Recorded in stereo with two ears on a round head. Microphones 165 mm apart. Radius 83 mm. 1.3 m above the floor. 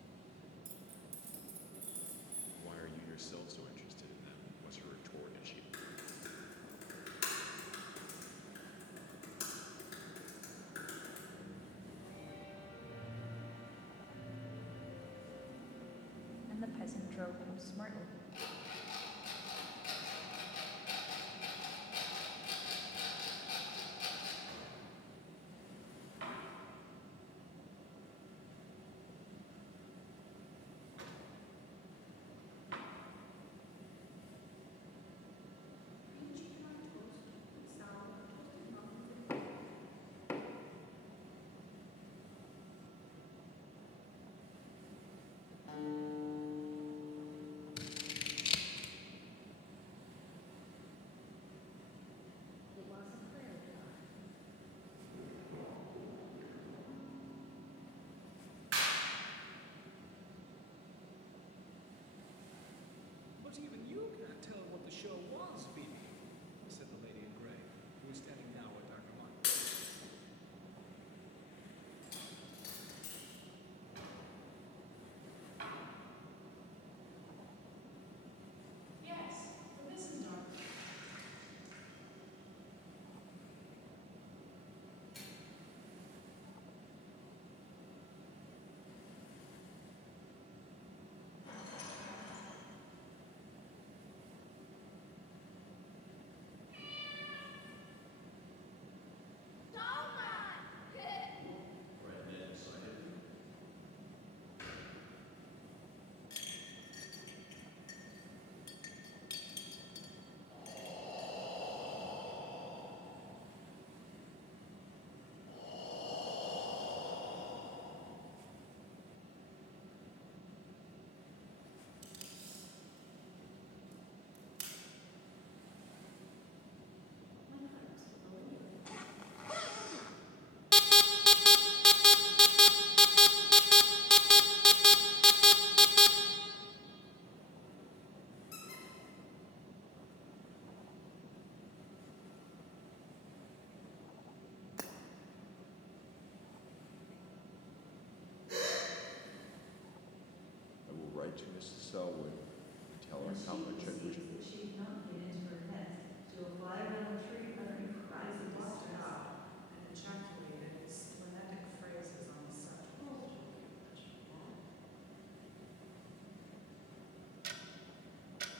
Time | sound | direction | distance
0.7 | keys jangling | 50° right (ahead or behind) | 1.0 m
2.5 | a man speaking | 55° left (ahead or behind) | 0.8 m
5.7 | typing on a keyboard | 60° left (ahead or behind) | 3 m
11.3 | a piano | 65° left (ahead or behind) | 4.5 m
16.5 | a woman speaking | 5° left (ahead or behind) | 1.2 m
18.3 | an alarm clock | 50° left (ahead or behind) | 2.0 m
24.5 | a drawer | 65° right (ahead or behind) | 2.5 m
31.0 | a drawer | 70° right (ahead or behind) | 1.2 m
36.1 | a woman speaking | 70° left (ahead or behind) | 3.5 m
39.3 | knocking | 15° left (ahead or behind) | 0.8 m
45.7 | a guitar | 40° left (ahead or behind) | 1.3 m
47.8 | scissors | 25° left (ahead or behind) | 0.6 m
52.8 | a woman speaking | 15° right (ahead or behind) | 1.3 m
55.0 | boiling | 85° right | 4.5 m
56.9 | a piano | 20° left (ahead or behind) | 1.6 m
58.7 | a clap | 85° right | 5.5 m
63.4 | a man speaking | 65° right (ahead or behind) | 0.9 m
69.4 | breaking glass | 60° left (ahead or behind) | 1.5 m
72.0 | a dropped coin | 55° left (ahead or behind) | 4.5 m
74.0 | a drawer | 60° right (ahead or behind) | 2 m
79.0 | a woman speaking | 70° right (ahead or behind) | 4 m
80.5 | a running tap | 25° right (ahead or behind) | 3 m
85.1 | a microwave | centre (ahead or behind) | 4 m
91.4 | a rattle | 30° left (ahead or behind) | 2.5 m
96.7 | a cat meowing | 10° right (ahead or behind) | 5 m
99.7 | laughter | 20° left (ahead or behind) | 0.8 m
101.4 | a man speaking | 70° right (ahead or behind) | 3 m
104.6 | a thud | 15° left (ahead or behind) | 5 m
106.3 | a clink | 20° left (ahead or behind) | 0.9 m
110.5 | breathing | 10° left (ahead or behind) | 3.5 m
115.5 | breathing | 60° left (ahead or behind) | 1.6 m
122.0 | tape being pulled | 60° right (ahead or behind) | 2 m
127.5 | a woman speaking | 85° right | 2.5 m
128.8 | a zipper | 10° left (ahead or behind) | 0.7 m
130.7 | an alarm | 5° left (ahead or behind) | 0.6 m
138.5 | a squeak | 80° left | 3.5 m
144.8 | breaking glass | 20° right (ahead or behind) | 0.7 m
148.5 | a gasp | 65° right (ahead or behind) | 3.5 m
150.9 | a man speaking | 25° left (ahead or behind) | 0.8 m
153.2 | a woman speaking | 20° right (ahead or behind) | 5 m
158.4 | a woman speaking | 75° right (ahead or behind) | 3.5 m
163.0 | a woman speaking | 25° left (ahead or behind) | 3.5 m
167.4 | ticking | 55° right (ahead or behind) | 0.6 m